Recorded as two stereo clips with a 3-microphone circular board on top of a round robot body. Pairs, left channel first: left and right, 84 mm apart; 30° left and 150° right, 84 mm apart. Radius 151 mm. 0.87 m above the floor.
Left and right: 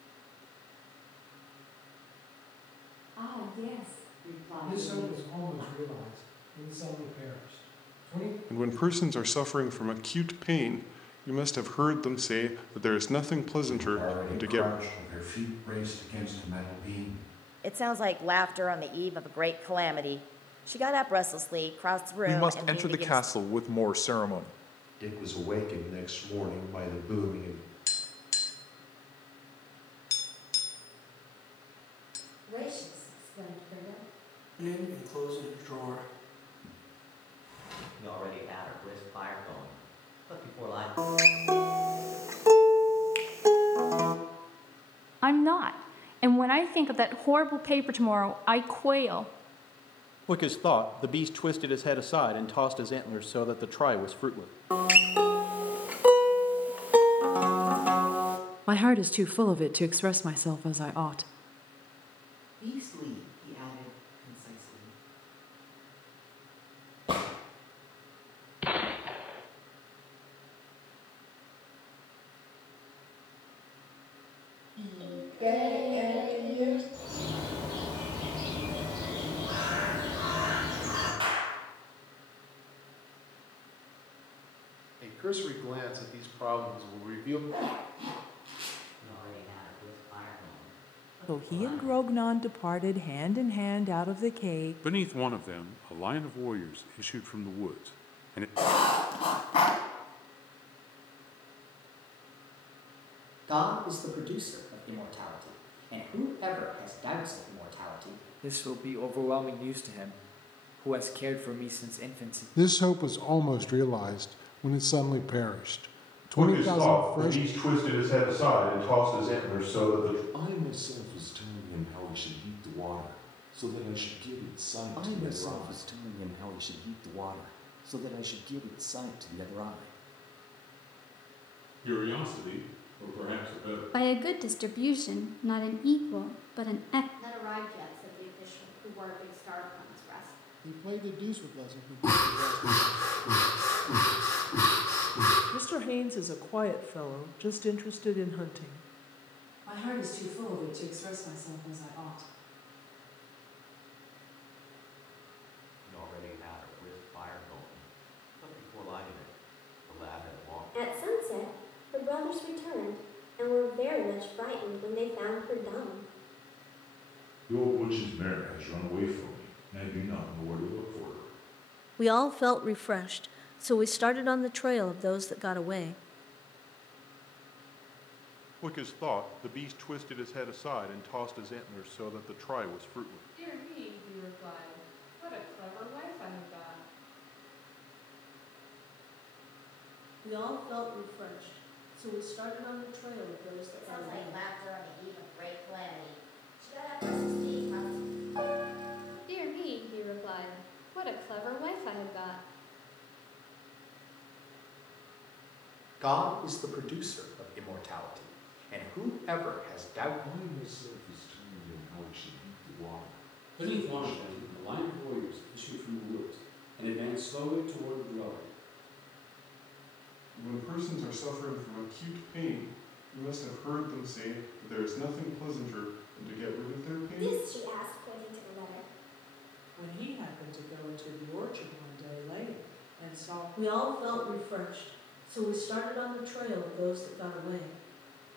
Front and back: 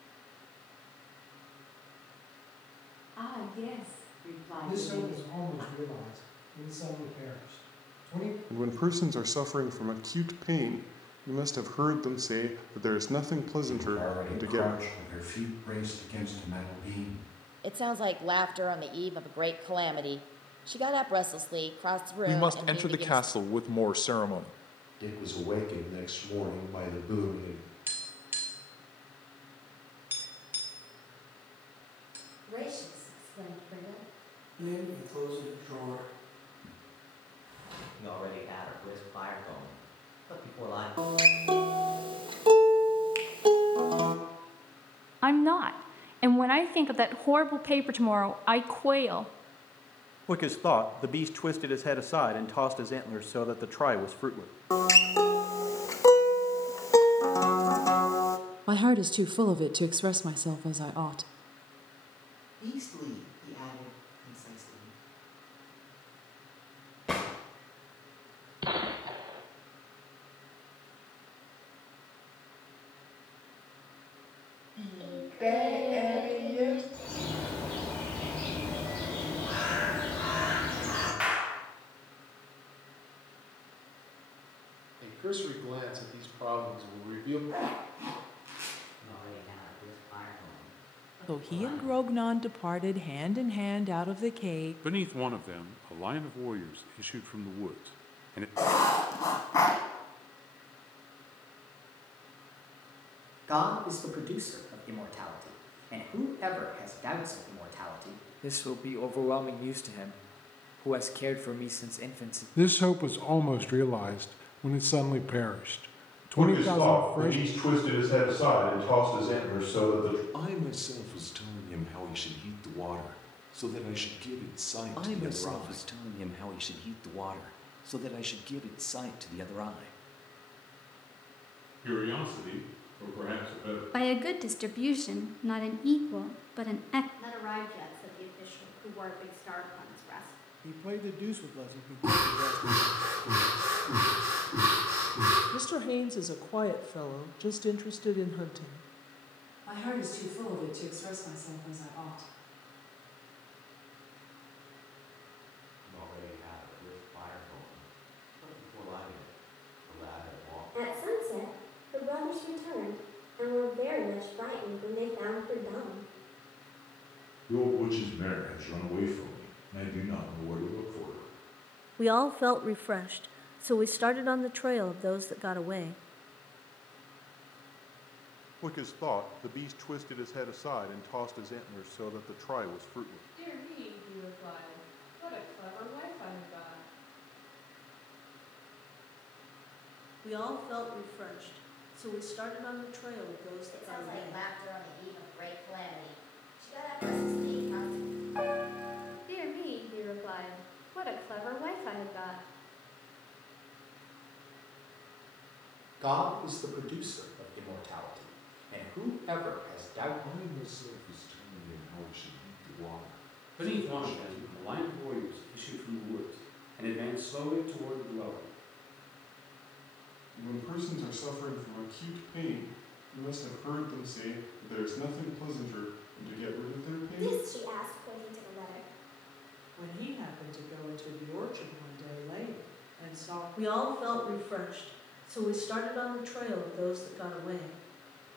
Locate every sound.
3.2 s a woman speaking: 50° right, 3 m
4.7 s a man speaking: 20° right, 5.5 m
8.5 s a man speaking: 175° left, 0.9 m
13.7 s a man speaking: 25° right, 7.5 m
17.6 s a woman speaking: 150° right, 0.7 m
22.3 s a man speaking: 50° left, 0.6 m
25.0 s a man speaking: 10° left, 3 m
27.9 s tapping: 145° left, 1.4 m
32.5 s a woman speaking: 115° right, 5 m
34.6 s a drawer: 175° right, 3.5 m
38.0 s a man speaking: 10° right, 4.5 m
41.0 s a guitar: 145° right, 0.9 m
43.1 s a finger snap: 155° left, 1.1 m
45.2 s a woman speaking: 115° right, 0.7 m
50.3 s a man speaking: 90° left, 0.7 m
54.7 s a guitar: 20° right, 1.1 m
58.7 s a woman speaking: 160° right, 0.5 m
62.6 s a man speaking: 20° right, 3.5 m
67.1 s a gunshot: 55° right, 0.6 m
68.6 s a gunshot: 160° right, 1.2 m
74.8 s singing: 70° right, 1.5 m
76.9 s a bird: 40° right, 6 m
81.2 s a clap: 70° right, 2 m
85.0 s a man speaking: 160° right, 3 m
87.5 s a zipper: 90° right, 4 m
89.0 s a man speaking: 25° right, 8 m
91.3 s a woman speaking: 130° left, 0.7 m
94.8 s a man speaking: 150° left, 0.6 m
98.6 s writing: 85° left, 1.3 m
103.5 s a man speaking: 90° right, 2.5 m
108.4 s a man speaking: 25° right, 1.3 m
112.6 s a man speaking: 95° left, 0.7 m
116.4 s a man speaking: 25° left, 4.5 m
120.3 s a man speaking: 65° right, 2.5 m
125.0 s a man speaking: 55° right, 1.5 m
131.8 s a man speaking: 75° right, 4.5 m
133.9 s a woman speaking: 115° left, 1.1 m
137.2 s a woman speaking: 35° right, 4 m
140.6 s a man speaking: 85° right, 1.5 m
142.0 s breathing: 150° left, 2.5 m
145.5 s a woman speaking: 30° left, 1.3 m
149.7 s a woman speaking: 25° right, 7.5 m
155.9 s a man speaking: 160° left, 4 m
160.7 s a woman speaking: 170° left, 4 m
167.5 s a man speaking: 10° right, 3 m
172.0 s a woman speaking: straight behind, 0.5 m
178.6 s a man speaking: 15° left, 0.9 m
183.3 s a woman speaking: straight ahead, 5 m
190.2 s a woman speaking: 60° right, 3.5 m
193.7 s a woman speaking: 25° right, 8 m
197.0 s a piano: 80° right, 1.8 m
199.3 s a woman speaking: 95° left, 2 m
206.0 s a man speaking: 170° right, 3 m
210.2 s a man speaking: 10° right, 6.5 m
213.6 s a man speaking: 80° right, 4.5 m
220.4 s a man speaking: 10° left, 6 m
227.2 s a woman speaking: 105° right, 3.5 m
229.8 s a woman speaking: 110° right, 3.5 m
233.6 s a woman speaking: 70° right, 4.5 m